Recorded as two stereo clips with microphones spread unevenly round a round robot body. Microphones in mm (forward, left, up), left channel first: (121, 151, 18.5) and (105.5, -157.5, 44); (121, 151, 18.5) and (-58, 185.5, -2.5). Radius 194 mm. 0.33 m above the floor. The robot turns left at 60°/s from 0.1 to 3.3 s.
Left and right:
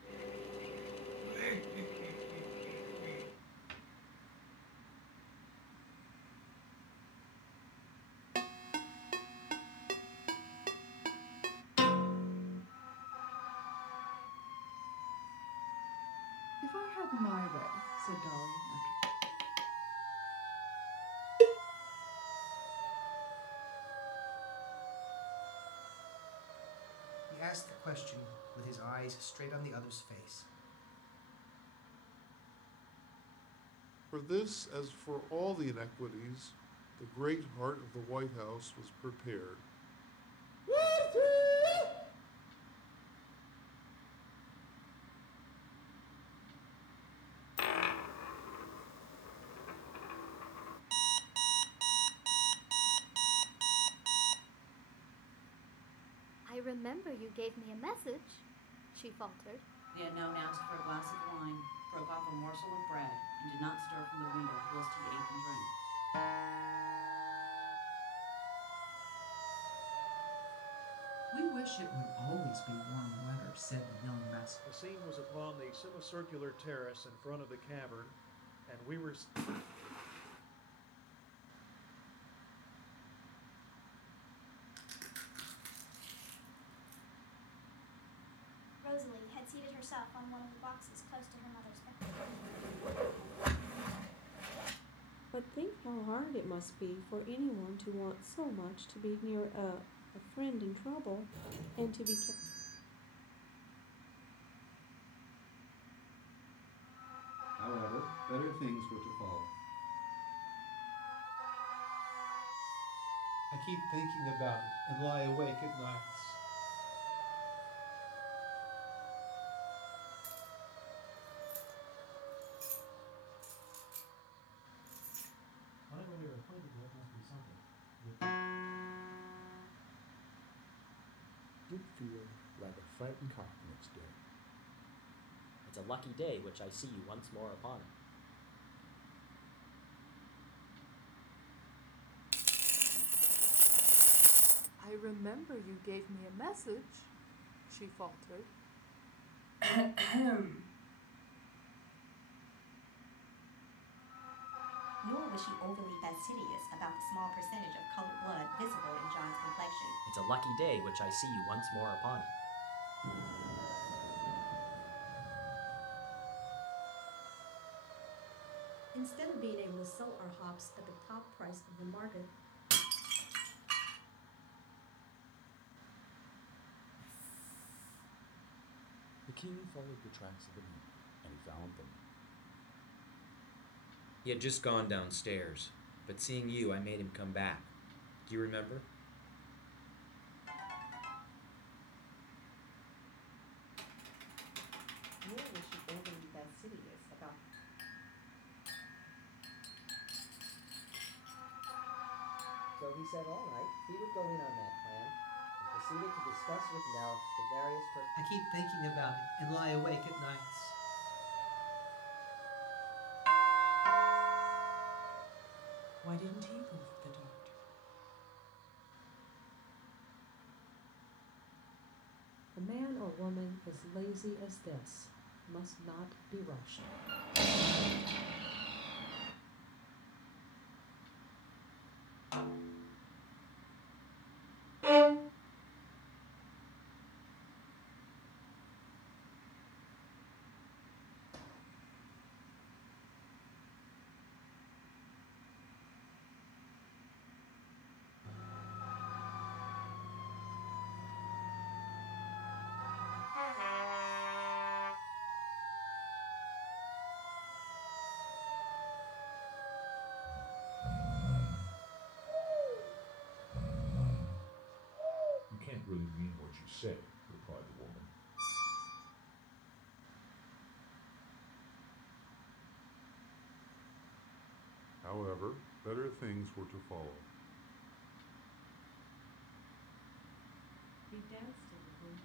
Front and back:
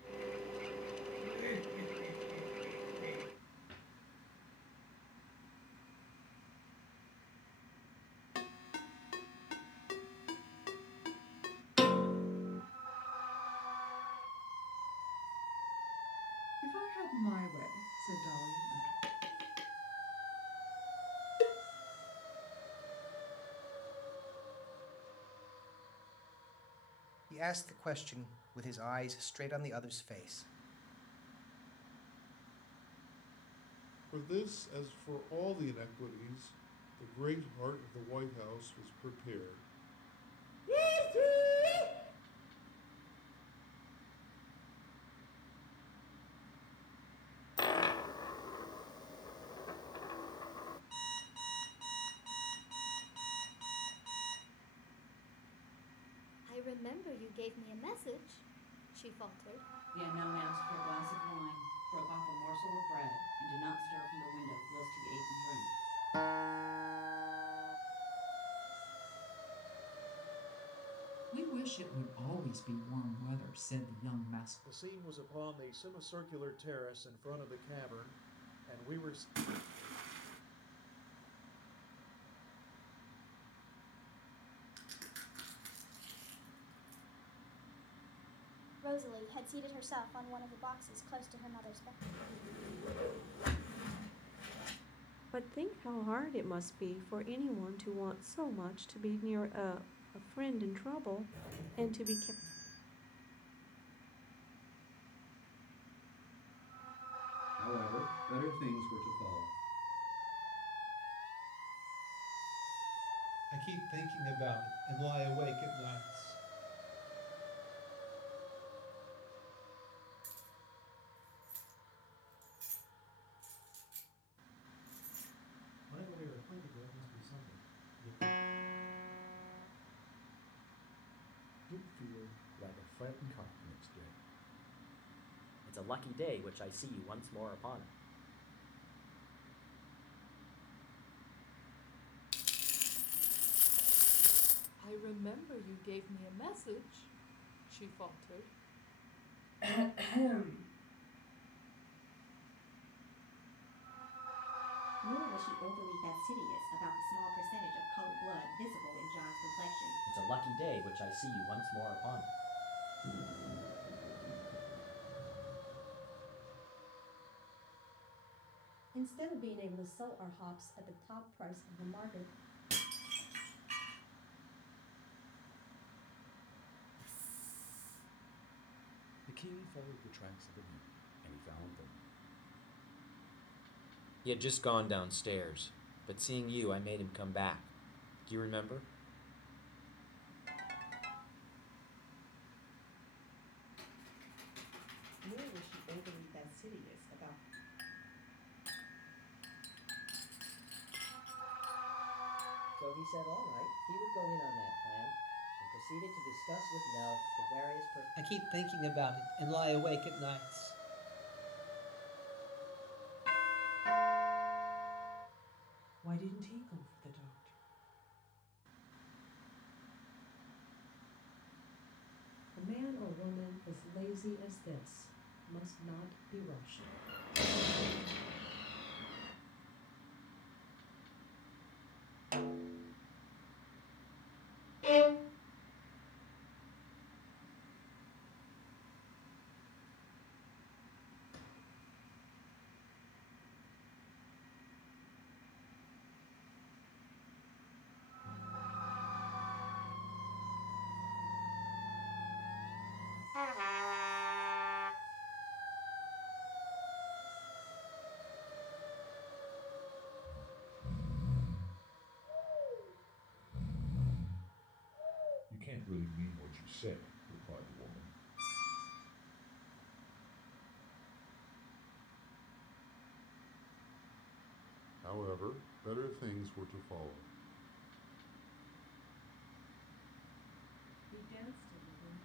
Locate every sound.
1.2 s laughter: 115° right, 2 m; by 3.2 s 125° left, 2 m
3.7 s a cupboard door: 105° right, 2.5 m
8.3 s a ringtone: 25° right, 1.0 m
11.8 s a piano: 80° left, 2.5 m
16.6 s a woman speaking: straight ahead, 4 m
19.0 s tapping: 140° right, 0.6 m
21.4 s a cowbell: 20° right, 0.5 m
27.3 s a man speaking: 85° left, 1.8 m
34.1 s a man speaking: 5° left, 1.1 m
40.7 s a scream: 20° left, 1.1 m
47.6 s a dropped coin: 65° left, 0.6 m
50.9 s an alarm clock: 105° right, 1.0 m
56.5 s a woman speaking: straight ahead, 0.9 m
59.9 s a woman speaking: 135° right, 2.5 m
66.1 s a guitar: 95° left, 0.8 m
71.3 s a woman speaking: 40° left, 3.5 m
74.7 s a man speaking: 175° left, 0.9 m
79.3 s a splash: straight behind, 0.6 m
84.8 s a crack: 155° right, 2 m
88.8 s a woman speaking: 105° left, 2.0 m
92.0 s a whoosh: 10° right, 4.5 m
95.3 s a woman speaking: 105° left, 0.8 m
101.3 s a doorbell: 150° right, 1.3 m
107.6 s a man speaking: 15° left, 3 m
113.5 s a man speaking: 165° right, 1.6 m
120.2 s keys jangling: 155° right, 2 m
125.9 s a man speaking: 170° left, 3.5 m
128.2 s a guitar: 125° left, 1.7 m
131.7 s a man speaking: 35° right, 1.5 m
135.7 s a man speaking: 70° left, 1.1 m
142.3 s a dropped coin: 10° right, 0.6 m
144.8 s a woman speaking: 10° right, 1.0 m
149.6 s throat clearing: 80° right, 4 m
155.0 s a woman speaking: 125° right, 2.5 m
160.1 s a man speaking: 80° right, 1.4 m
163.0 s an explosion: 60° right, 1.3 m
168.9 s a woman speaking: 135° right, 1.8 m
172.7 s dishes clattering: 140° right, 1.1 m
177.0 s a hiss: 175° left, 1.3 m
179.3 s a man speaking: 20° left, 1.3 m
184.2 s a man speaking: 55° left, 1.2 m
190.5 s a ringtone: 145° left, 2.5 m
193.8 s typing on a keyboard: 65° right, 3 m
195.2 s a woman speaking: straight behind, 1.5 m
197.5 s a clink: 70° left, 3 m
202.8 s a man speaking: 175° right, 1.1 m
208.2 s a man speaking: 125° left, 1.5 m
213.3 s a doorbell: 85° right, 4 m
216.0 s a woman speaking: 110° right, 2 m
222.6 s a woman speaking: 15° right, 1.6 m
226.8 s a door slam: 15° right, 4.5 m
232.3 s a snare drum: 130° left, 1.3 m
234.8 s a violin: 10° right, 0.8 m
241.3 s a gunshot: 15° right, 4 m
248.2 s a microwave: 45° right, 3.5 m
253.3 s a trumpet: 85° left, 3 m
260.2 s snoring: 10° right, 4.5 m
265.5 s a man speaking: 170° right, 1.3 m
268.4 s a squeak: 10° left, 1.4 m
275.0 s a man speaking: straight behind, 0.9 m
281.1 s a woman speaking: 10° left, 3 m